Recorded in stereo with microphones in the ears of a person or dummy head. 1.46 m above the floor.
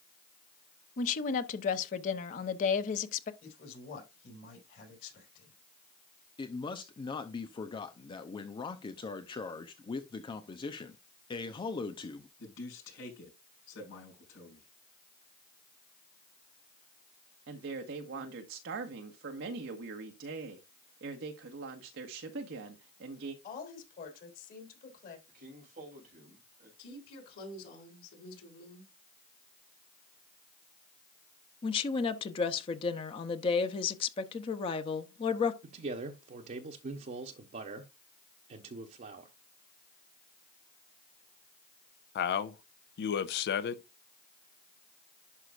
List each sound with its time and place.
1.0 s a woman speaking: 45° left (ahead or behind), 0.9 m
3.4 s a man speaking: 55° left (ahead or behind), 5 m
6.4 s a man speaking: 30° left (ahead or behind), 0.6 m
12.4 s a man speaking: 85° left, 6.5 m
17.5 s a woman speaking: 65° right (ahead or behind), 1.4 m
23.4 s a woman speaking: 50° left (ahead or behind), 3 m
25.3 s a man speaking: 45° right (ahead or behind), 4.5 m
26.8 s a woman speaking: 65° left (ahead or behind), 6 m
31.6 s a woman speaking: 25° left (ahead or behind), 0.9 m
35.6 s a man speaking: 50° right (ahead or behind), 0.9 m
42.1 s a man speaking: 65° left (ahead or behind), 0.9 m